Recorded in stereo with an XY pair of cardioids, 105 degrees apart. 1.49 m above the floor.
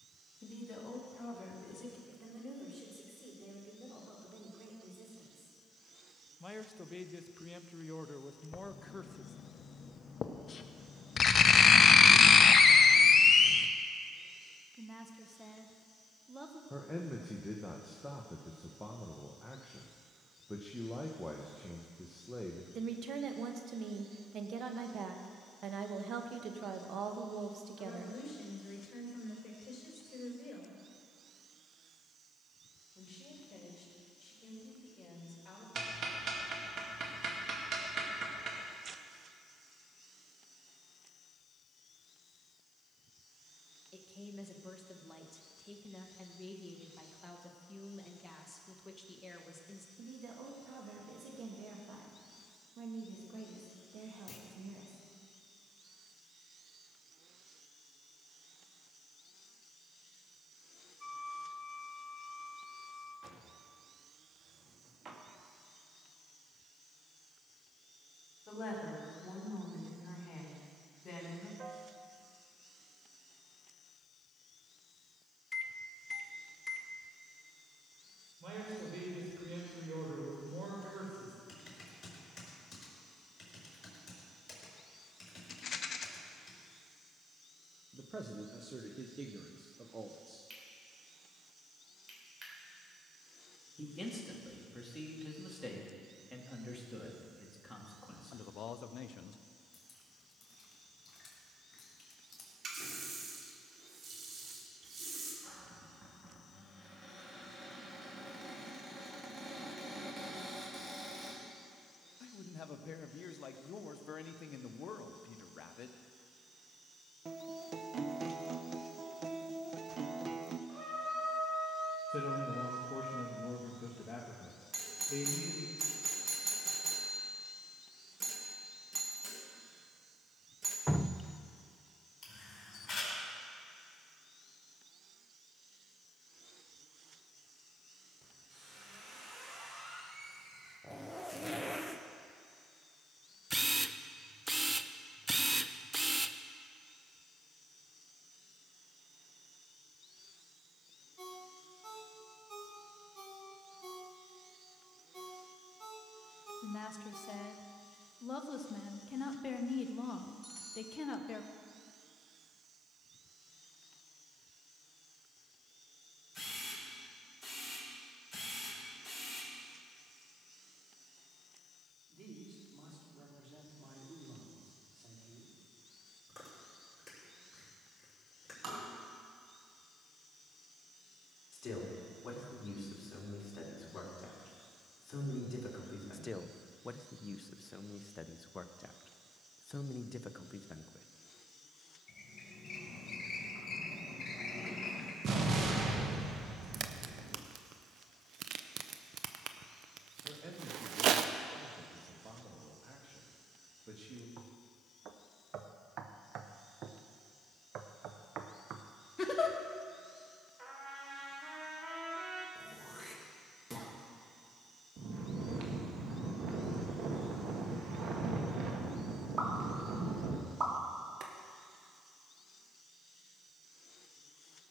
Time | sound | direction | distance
0.4 | a woman speaking | 35° left | 2.5 m
2.1 | a woman speaking | 30° right | 3.5 m
6.4 | a man speaking | 15° left | 0.8 m
8.5 | writing | 45° left | 0.7 m
14.8 | a woman speaking | 10° right | 1.0 m
16.7 | a man speaking | 5° left | 1.1 m
22.8 | a woman speaking | 60° right | 1.3 m
27.8 | a woman speaking | 45° left | 4.5 m
33.0 | a woman speaking | 25° left | 4.5 m
35.8 | ticking | 55° right | 2 m
38.8 | tearing paper | 45° right | 0.6 m
43.9 | a woman speaking | 10° left | 1.8 m
50.0 | a woman speaking | 60° right | 2.5 m
54.3 | a clunk | 45° left | 1.4 m
61.0 | a flute | 20° left | 0.7 m
63.2 | a drawer | 50° right | 1.7 m
68.5 | a woman speaking | 50° left | 4 m
71.6 | a piano | 40° right | 0.9 m
75.5 | a microwave | 20° left | 0.9 m
78.4 | a man speaking | 60° right | 5 m
81.5 | typing on a keyboard | 25° left | 5 m
85.5 | a rattle | 45° left | 0.8 m
87.9 | a man speaking | 25° right | 1.0 m
90.5 | cutlery clinking | 30° right | 3 m
93.8 | a man speaking | straight ahead | 2.5 m
98.3 | a man speaking | 65° left | 0.7 m
99.7 | dripping | 35° left | 3.5 m
102.6 | a running tap | 55° right | 2.5 m
105.4 | a cupboard door | 15° right | 3.5 m
112.2 | a man speaking | 60° left | 1.0 m
117.2 | a guitar | 45° right | 0.8 m
120.7 | a trumpet | 20° right | 3.5 m
122.1 | a man speaking | 30° left | 1.6 m
124.7 | a doorbell | 35° right | 1.9 m
130.9 | dripping | 5° right | 0.5 m
132.2 | a camera shutter | 30° left | 5 m
138.2 | a squeak | 45° right | 3.5 m
140.8 | a zipper | straight ahead | 0.9 m
143.5 | a camera shutter | 10° right | 0.6 m
151.2 | a ringtone | 25° right | 2 m
156.6 | a woman speaking | 35° left | 1.2 m
160.4 | a bell | 15° right | 1.8 m
166.3 | a camera shutter | 5° left | 5 m
172.1 | a man speaking | 45° right | 4.5 m
176.3 | chewing | 10° left | 5.5 m
178.6 | tapping | 65° right | 4 m
181.5 | a man speaking | 40° left | 3.5 m
186.1 | a man speaking | 25° left | 0.8 m
192.1 | a squeak | 50° left | 3.5 m
195.2 | an explosion | 60° right | 1.7 m
196.7 | a crack | 70° right | 0.6 m
200.2 | a man speaking | 40° right | 2.5 m
204.4 | knocking | 65° right | 0.7 m
209.2 | a giggle | 35° left | 1.3 m
210.6 | a trumpet | 35° right | 3 m
212.6 | throat clearing | 10° right | 2.5 m
215.0 | snoring | 70° right | 1.5 m
219.4 | a pop | 40° right | 2.5 m
221.2 | boiling | 60° right | 1.3 m